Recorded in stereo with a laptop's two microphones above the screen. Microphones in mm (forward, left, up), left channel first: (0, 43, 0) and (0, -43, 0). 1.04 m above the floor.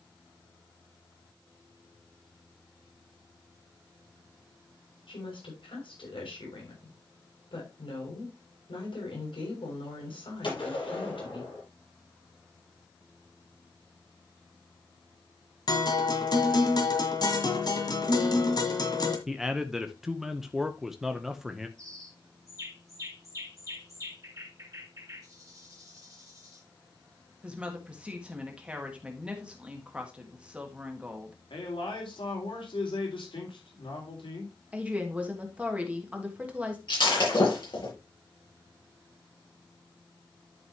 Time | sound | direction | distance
5.1 | a woman speaking | 80° left | 6 m
10.4 | a gunshot | 75° left (ahead or behind) | 7 m
15.7 | a guitar | 55° left (ahead or behind) | 1.8 m
19.3 | a man speaking | 5° right (ahead or behind) | 0.8 m
21.8 | a bird | 35° right (ahead or behind) | 2.5 m
27.4 | a woman speaking | 15° right (ahead or behind) | 1.5 m
31.5 | a man speaking | 80° left | 3.5 m
34.7 | a woman speaking | 15° right (ahead or behind) | 1.4 m
36.9 | breaking glass | 60° left (ahead or behind) | 6.5 m